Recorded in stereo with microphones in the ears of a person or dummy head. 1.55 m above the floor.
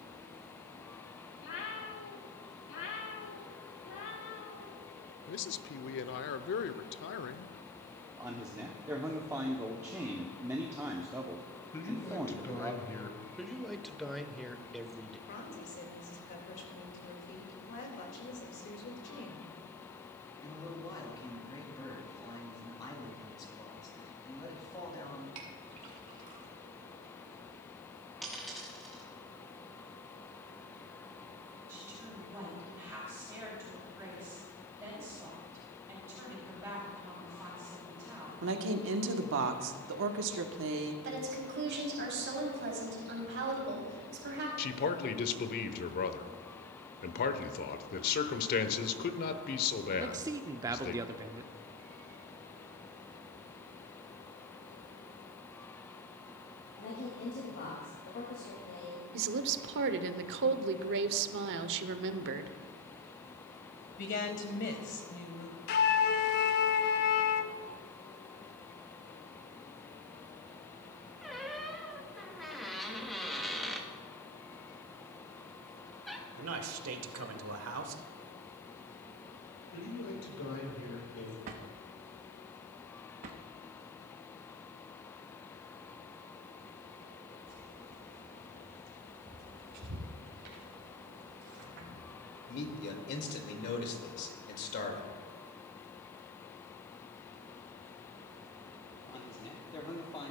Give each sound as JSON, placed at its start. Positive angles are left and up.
{"t": 1.4, "sound": "a cat meowing", "side_deg": 65, "distance_m": 2.0}
{"t": 5.3, "sound": "a man speaking", "side_deg": 60, "distance_m": 0.7}
{"t": 8.2, "sound": "a man speaking", "side_deg": -10, "distance_m": 0.8}
{"t": 11.7, "sound": "a man speaking", "side_deg": 15, "distance_m": 1.7}
{"t": 13.4, "sound": "a man speaking", "side_deg": 0, "distance_m": 1.0}
{"t": 15.3, "sound": "a woman speaking", "side_deg": 45, "distance_m": 2.0}
{"t": 20.4, "sound": "a man speaking", "side_deg": 25, "distance_m": 3.0}
{"t": 25.4, "sound": "a clink", "side_deg": -35, "distance_m": 2.0}
{"t": 28.2, "sound": "a dropped coin", "side_deg": 0, "distance_m": 1.1}
{"t": 31.7, "sound": "a woman speaking", "side_deg": -15, "distance_m": 3.0}
{"t": 38.4, "sound": "a woman speaking", "side_deg": -70, "distance_m": 1.1}
{"t": 41.0, "sound": "a woman speaking", "side_deg": -55, "distance_m": 3.5}
{"t": 44.6, "sound": "a man speaking", "side_deg": 50, "distance_m": 1.0}
{"t": 50.0, "sound": "a man speaking", "side_deg": -20, "distance_m": 0.5}
{"t": 56.8, "sound": "a woman speaking", "side_deg": 50, "distance_m": 2.5}
{"t": 59.1, "sound": "a woman speaking", "side_deg": -65, "distance_m": 0.9}
{"t": 64.0, "sound": "a woman speaking", "side_deg": 50, "distance_m": 1.5}
{"t": 65.7, "sound": "a flute", "side_deg": 50, "distance_m": 0.6}
{"t": 71.2, "sound": "a squeak", "side_deg": 0, "distance_m": 1.2}
{"t": 76.4, "sound": "a man speaking", "side_deg": -85, "distance_m": 1.3}
{"t": 79.7, "sound": "a man speaking", "side_deg": 85, "distance_m": 6.0}
{"t": 81.5, "sound": "a drawer", "side_deg": -40, "distance_m": 0.9}
{"t": 87.5, "sound": "footsteps", "side_deg": -35, "distance_m": 3.0}
{"t": 92.5, "sound": "a man speaking", "side_deg": 55, "distance_m": 2.0}
{"t": 99.1, "sound": "a man speaking", "side_deg": 25, "distance_m": 1.1}